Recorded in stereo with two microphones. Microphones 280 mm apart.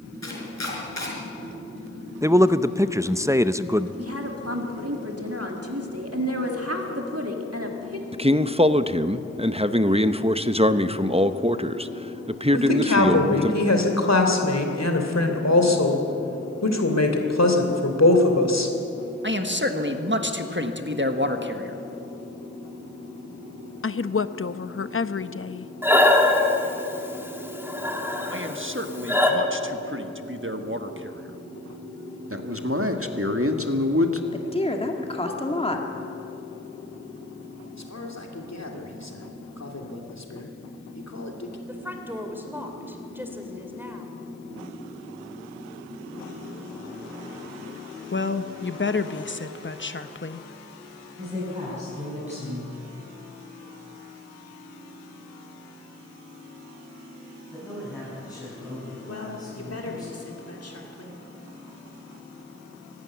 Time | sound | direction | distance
0.2 | chopping | 75° left (ahead or behind) | 4 m
2.2 | a man speaking | 10° right (ahead or behind) | 0.5 m
4.0 | a woman speaking | 60° right (ahead or behind) | 2.0 m
8.1 | a man speaking | 20° right (ahead or behind) | 0.7 m
12.5 | a woman speaking | 70° left (ahead or behind) | 3 m
19.2 | a man speaking | 45° right (ahead or behind) | 1.4 m
23.8 | a woman speaking | 50° left (ahead or behind) | 0.6 m
25.8 | breathing | 10° right (ahead or behind) | 2 m
28.3 | a man speaking | 45° right (ahead or behind) | 1.2 m
32.3 | a man speaking | 55° right (ahead or behind) | 1.6 m
34.3 | a woman speaking | 20° left (ahead or behind) | 2 m
37.7 | a man speaking | 75° left (ahead or behind) | 2.5 m
41.7 | a woman speaking | 5° right (ahead or behind) | 2.5 m
48.1 | a woman speaking | 45° left (ahead or behind) | 1.0 m
51.2 | a woman speaking | 25° right (ahead or behind) | 6 m
57.5 | a man speaking | 5° right (ahead or behind) | 6.5 m
59.1 | a woman speaking | 60° left (ahead or behind) | 2.5 m